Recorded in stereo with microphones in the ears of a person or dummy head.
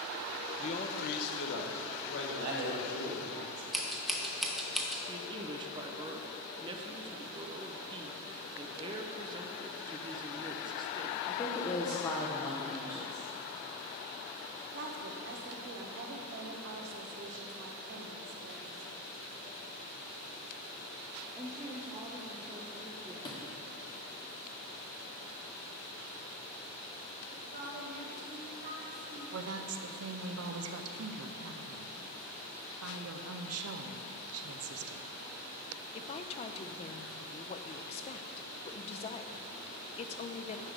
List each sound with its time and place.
0.6 s a man speaking: 30° left (ahead or behind), 0.6 m; by 3.3 s 80° left, 1.7 m
2.3 s a man speaking: 75° right (ahead or behind), 1.6 m
3.7 s scissors: centre (ahead or behind), 0.8 m
5.1 s a man speaking: 25° right (ahead or behind), 0.5 m
11.3 s a woman speaking: 20° left (ahead or behind), 0.9 m
14.7 s a woman speaking: 55° right (ahead or behind), 1.0 m
21.4 s a woman speaking: 15° right (ahead or behind), 0.6 m
23.2 s a sliding door: 25° left (ahead or behind), 0.8 m
27.3 s a woman speaking: 55° right (ahead or behind), 1.5 m
29.3 s a woman speaking: 65° right (ahead or behind), 0.5 m
36.0 s a woman speaking: 30° left (ahead or behind), 0.5 m